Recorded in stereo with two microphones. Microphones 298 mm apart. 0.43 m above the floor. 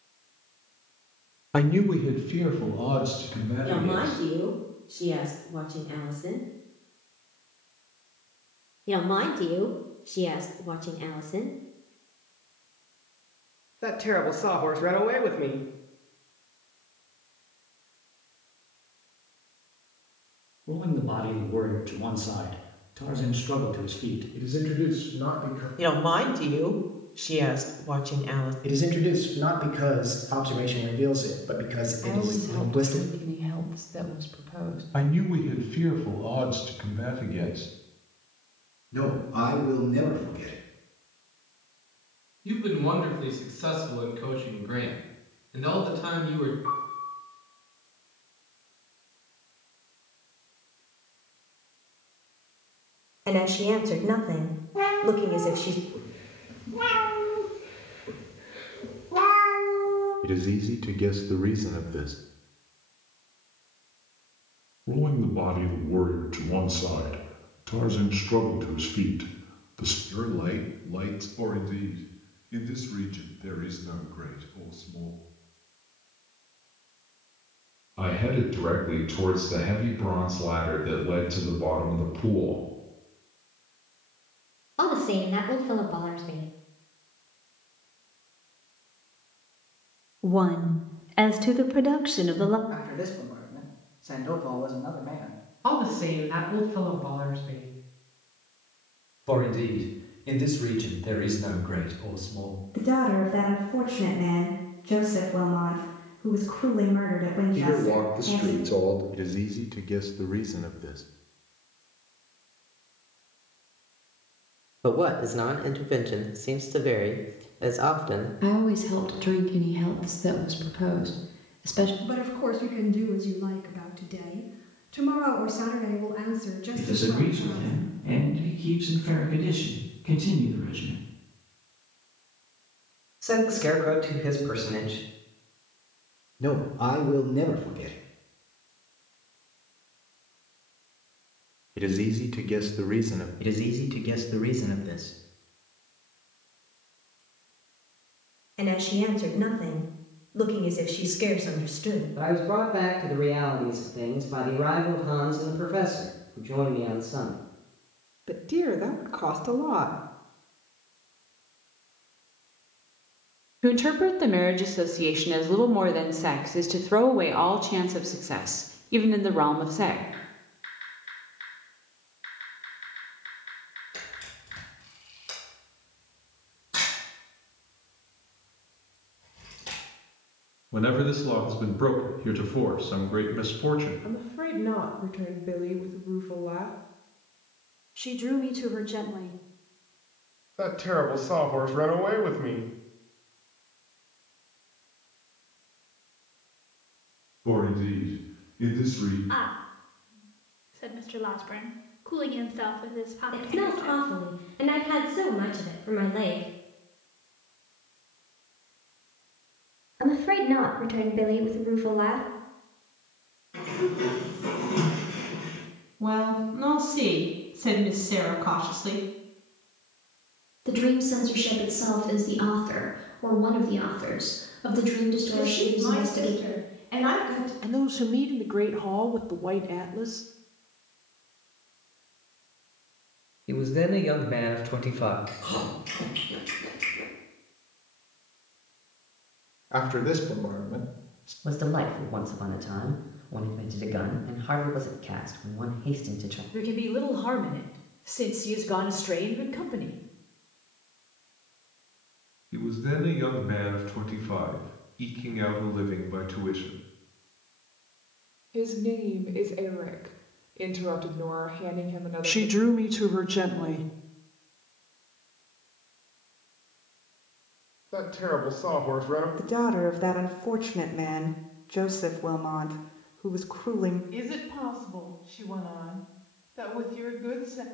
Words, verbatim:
I knew we had fearful odds to combat Now mind against. you?" she asked, watching Allison. "You don't mind, do you?" she asked, watching Allison. That terrible sawhorse ran away with me. Rolling the body of the warrior to one side, Tarzan struggled to his feet. It is introduced not because... You don't mind, do you? She asked, watching Alice. It is introduced not because observation reveals it, but because it I is linguistic. Any help that was proposed. I knew we had fearful odds to combat against. No, I will never forget it. You've been wonderfully successful in coaching Grant, and all the time you were... And as she answered nothing, looking as if she... It is easy to guess the reason of this. Rolling the body of the warrior to one side, Tarzan struggled to his feet. The spirit light, light, or indeed, in this region there is no great or small. I headed directly towards the heavy bronze ladder that led to the bottom of the pool. All the same, that old fellow bothers me. one. As to the production of the law. After this bombardment, Sandoval was another man. All the same, that old fellow bothers me. For indeed, in this region there is no great or small. The daughter of that unfortunate man, Joseph Wilmot, who was cruelly murdered at Winchester. Peter walked the streets all... It is easy to guess the reason of this. But what is non-intervention seems to vary as often. I always helped drink any healths that was proposed, especially... But of course you can do as you like about today. Tomorrow or Saturday will answer just as... If this agrees with him, and he keeps in fair condition, continue the regimen. Send the Scarecrow to his personage. No, I will never forget it. It is easy to guess the reason of... It is easy to guess the reason of this. And as she answered nothing, looking as if she scarce understood. But I was brought back to the realities of things by the arrival of Hans and the Professor, who joined me on the summit. But dear, that would cost a lot. To interpret the marriage association as little more than sex is to throw away all chance of success, even in the realm of sex. Whenever this law has been broken heretofore, some great misfortune. I'm afraid not, returned Billy with a rueful laugh. She drew me to her gently. That terrible sawhorse ran away with me. For indeed, in this region... Ah, said Mister Losberne, cooling himself with his pocket handkerchief. It smells awfully, and I've had so much of it for my leg. I'm afraid not, returned Billy with a rueful laugh. Well, I'll see, said Miss Sarah cautiously. The dream censorship itself is the author, or one of the authors, of the dream distortion. She's my sister, and I've got to... And those who meet in the Great Hall with the White Atlas? He was then a young man of twenty-five. After this bombardment... was delightful once upon a time. One invented a gun, and hardly was it cast when one hastened to try... There can be little harm in it, since he has gone astray in good company. He was then a young man of twenty-five, eking out a living by tuition. His name is Eric, interrupted Nora, handing him another... She drew me to her gently. That terrible sawhorse ran... The daughter of that unfortunate man, Joseph Wilmot, who was cruelly... Is it possible, she went on, that with your good sense...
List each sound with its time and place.
1.5 s a man speaking: centre (ahead or behind), 0.8 m; by 4.2 s 25° left (ahead or behind), 3.5 m
3.6 s a woman speaking: 15° left (ahead or behind), 5 m
8.9 s a woman speaking: 25° left (ahead or behind), 0.9 m
13.8 s a man speaking: 30° left (ahead or behind), 1.0 m
20.7 s a man speaking: 45° left (ahead or behind), 2.5 m
24.4 s a man speaking: 50° left (ahead or behind), 1.3 m
25.8 s a woman speaking: centre (ahead or behind), 1.5 m
28.6 s a man speaking: 25° right (ahead or behind), 1.4 m
32.0 s a woman speaking: 5° right (ahead or behind), 1.4 m
34.9 s a man speaking: 5° left (ahead or behind), 2 m
38.9 s a man speaking: 75° left (ahead or behind), 4 m
42.5 s a man speaking: 70° left (ahead or behind), 3.5 m
46.6 s a piano: 35° left (ahead or behind), 2.5 m
53.3 s a woman speaking: 10° right (ahead or behind), 1.3 m
54.8 s a cat meowing: 20° left (ahead or behind), 3.5 m
60.2 s a man speaking: 15° right (ahead or behind), 0.8 m
64.9 s a man speaking: 60° left (ahead or behind), 1.8 m
70.1 s a man speaking: 55° left (ahead or behind), 1.6 m
71.4 s a man speaking: 40° left (ahead or behind), 2 m
78.0 s a man speaking: 5° left (ahead or behind), 4 m
84.8 s a woman speaking: 25° left (ahead or behind), 1.4 m
90.2 s a woman speaking: 5° right (ahead or behind), 0.8 m
92.7 s a man speaking: 15° left (ahead or behind), 3.5 m
95.6 s a woman speaking: 10° right (ahead or behind), 3.5 m
99.3 s a man speaking: 20° left (ahead or behind), 3 m
102.7 s a woman speaking: 50° left (ahead or behind), 2.0 m
107.6 s a man speaking: 30° left (ahead or behind), 1.1 m
109.1 s a man speaking: 15° left (ahead or behind), 0.8 m
114.8 s a man speaking: 20° right (ahead or behind), 0.8 m
118.4 s a woman speaking: 40° left (ahead or behind), 1.8 m
122.0 s a woman speaking: 50° left (ahead or behind), 1.9 m
126.8 s a man speaking: 65° left (ahead or behind), 3 m
133.2 s a man speaking: centre (ahead or behind), 4.5 m
136.4 s a man speaking: 15° left (ahead or behind), 0.9 m
141.8 s a man speaking: 5° right (ahead or behind), 1.0 m
143.4 s a man speaking: 60° left (ahead or behind), 1.3 m
148.6 s a woman speaking: 35° left (ahead or behind), 2 m
152.2 s a man speaking: 15° right (ahead or behind), 1.7 m
158.3 s a woman speaking: 20° right (ahead or behind), 0.9 m
163.6 s a woman speaking: 10° right (ahead or behind), 0.9 m
170.1 s typing on a keyboard: 25° left (ahead or behind), 4.5 m
173.9 s a camera shutter: 45° left (ahead or behind), 3.5 m
180.7 s a man speaking: 60° left (ahead or behind), 2.0 m
184.0 s a woman speaking: 35° left (ahead or behind), 1.1 m
188.0 s a woman speaking: 5° left (ahead or behind), 1.0 m
190.6 s a man speaking: centre (ahead or behind), 1.7 m
197.4 s a man speaking: 75° left (ahead or behind), 3.5 m
199.3 s a woman speaking: 35° left (ahead or behind), 1.3 m
203.3 s a woman speaking: 40° left (ahead or behind), 1.1 m
210.0 s a woman speaking: 35° right (ahead or behind), 1.2 m
213.5 s a sliding door: 80° left, 3 m
216.0 s a woman speaking: 15° right (ahead or behind), 3 m
220.7 s a woman speaking: 35° left (ahead or behind), 4.5 m
225.3 s a woman speaking: 75° left (ahead or behind), 4 m
227.6 s a man speaking: 10° right (ahead or behind), 0.8 m
233.5 s a man speaking: 30° left (ahead or behind), 1.2 m
235.3 s chewing: 85° left, 4.5 m
239.7 s a man speaking: 25° left (ahead or behind), 1.2 m
241.4 s a man speaking: 25° right (ahead or behind), 1.9 m
246.5 s a woman speaking: 10° left (ahead or behind), 1.4 m
252.5 s a man speaking: 70° left (ahead or behind), 2 m
258.5 s a woman speaking: 20° right (ahead or behind), 0.9 m
262.2 s a woman speaking: centre (ahead or behind), 0.8 m
267.9 s a man speaking: 15° left (ahead or behind), 1.2 m
269.4 s a woman speaking: 15° left (ahead or behind), 0.8 m
274.1 s a woman speaking: 5° left (ahead or behind), 2.5 m